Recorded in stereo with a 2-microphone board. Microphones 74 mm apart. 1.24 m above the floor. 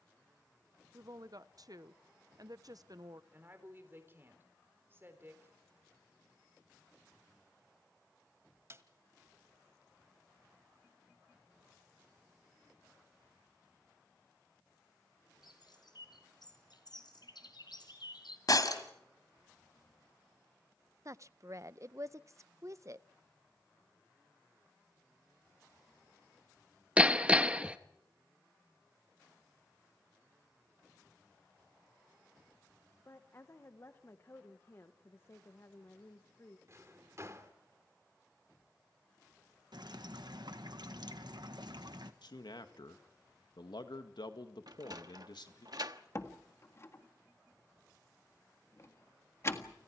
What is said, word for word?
We've only got two, and they've just been working. And I believe they can, said Dick. Such bread, it was exquisite. But as I had left my coat in camp for the sake of having my limbs free, soon after, the lugger doubled the point and disappeared.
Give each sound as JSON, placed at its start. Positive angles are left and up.
{"t": 0.9, "sound": "a woman speaking", "side_deg": -55, "distance_m": 0.8}
{"t": 3.3, "sound": "a woman speaking", "side_deg": -30, "distance_m": 3.5}
{"t": 8.7, "sound": "a snare drum", "side_deg": -40, "distance_m": 1.4}
{"t": 15.4, "sound": "a bird", "side_deg": 70, "distance_m": 4.0}
{"t": 18.5, "sound": "breaking glass", "side_deg": 55, "distance_m": 2.0}
{"t": 21.1, "sound": "a woman speaking", "side_deg": -45, "distance_m": 0.5}
{"t": 27.0, "sound": "hammering", "side_deg": -15, "distance_m": 0.8}
{"t": 33.0, "sound": "a woman speaking", "side_deg": 35, "distance_m": 1.3}
{"t": 36.7, "sound": "a drawer", "side_deg": -40, "distance_m": 2.0}
{"t": 39.7, "sound": "dripping", "side_deg": -70, "distance_m": 1.3}
{"t": 42.2, "sound": "a man speaking", "side_deg": 75, "distance_m": 1.9}
{"t": 44.7, "sound": "a sliding door", "side_deg": -60, "distance_m": 1.1}
{"t": 46.1, "sound": "a door slam", "side_deg": 35, "distance_m": 1.6}